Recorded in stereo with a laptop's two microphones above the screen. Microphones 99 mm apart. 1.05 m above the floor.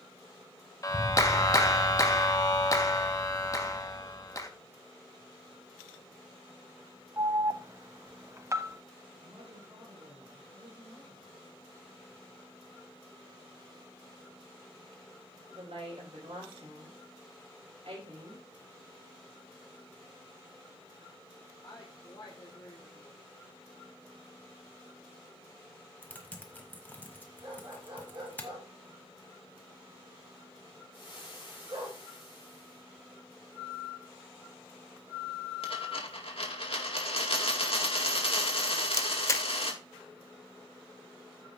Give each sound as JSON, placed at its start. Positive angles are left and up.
{"t": 0.8, "sound": "a clap", "side_deg": 35, "distance_m": 0.9}
{"t": 7.2, "sound": "an alarm", "side_deg": -30, "distance_m": 0.7}
{"t": 9.2, "sound": "a man speaking", "side_deg": -40, "distance_m": 5.0}
{"t": 15.5, "sound": "a woman speaking", "side_deg": -85, "distance_m": 3.0}
{"t": 21.6, "sound": "a woman speaking", "side_deg": 30, "distance_m": 2.5}
{"t": 26.0, "sound": "typing on a keyboard", "side_deg": 20, "distance_m": 1.0}
{"t": 27.4, "sound": "a dog barking", "side_deg": -55, "distance_m": 5.0}
{"t": 30.9, "sound": "frying", "side_deg": 50, "distance_m": 3.5}
{"t": 35.6, "sound": "a dropped coin", "side_deg": 70, "distance_m": 1.8}
{"t": 38.9, "sound": "a camera shutter", "side_deg": 30, "distance_m": 0.5}